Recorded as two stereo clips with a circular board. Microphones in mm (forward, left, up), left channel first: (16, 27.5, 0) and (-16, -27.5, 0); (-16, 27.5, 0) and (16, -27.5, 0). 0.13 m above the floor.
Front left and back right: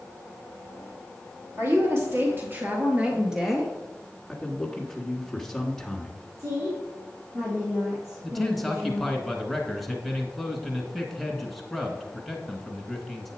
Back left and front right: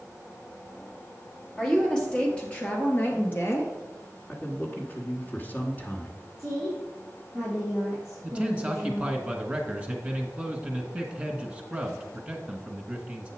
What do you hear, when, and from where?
1.6 s a woman speaking: 160° right, 3 m; by 3.7 s 145° left, 1.9 m
4.3 s a man speaking: 130° left, 1.4 m
6.4 s a woman speaking: 170° right, 3.5 m
8.2 s a man speaking: 25° right, 1.1 m